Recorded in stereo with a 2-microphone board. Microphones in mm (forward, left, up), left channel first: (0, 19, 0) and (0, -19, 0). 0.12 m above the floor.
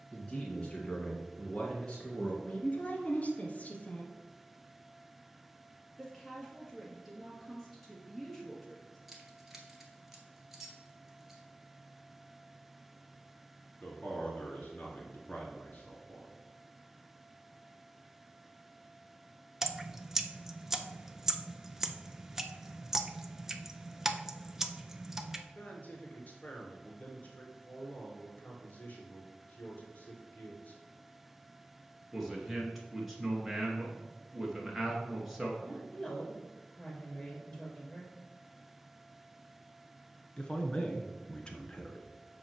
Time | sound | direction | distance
0.1 | a man speaking | 20° left (ahead or behind) | 1.8 m
2.4 | a woman speaking | 40° left (ahead or behind) | 1.5 m
6.0 | a woman speaking | centre (ahead or behind) | 2.5 m
9.1 | keys jangling | 5° right (ahead or behind) | 1.5 m
13.8 | a man speaking | 40° left (ahead or behind) | 1.8 m
19.6 | dripping | 10° right (ahead or behind) | 0.6 m
25.6 | a man speaking | 40° left (ahead or behind) | 2 m
32.1 | a man speaking | centre (ahead or behind) | 1.8 m
35.6 | a woman speaking | 15° left (ahead or behind) | 3.5 m
40.4 | a man speaking | 25° left (ahead or behind) | 1.2 m